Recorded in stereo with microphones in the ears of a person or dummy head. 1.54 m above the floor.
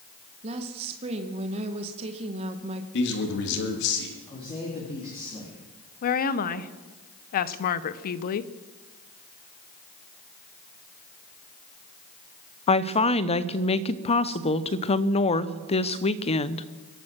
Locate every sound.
0.4 s a woman speaking: 35° right (ahead or behind), 1.1 m
2.9 s a man speaking: 65° left (ahead or behind), 3 m
4.3 s a man speaking: 30° left (ahead or behind), 3.5 m
6.0 s a woman speaking: 50° left (ahead or behind), 0.7 m
12.7 s a woman speaking: 35° left (ahead or behind), 0.6 m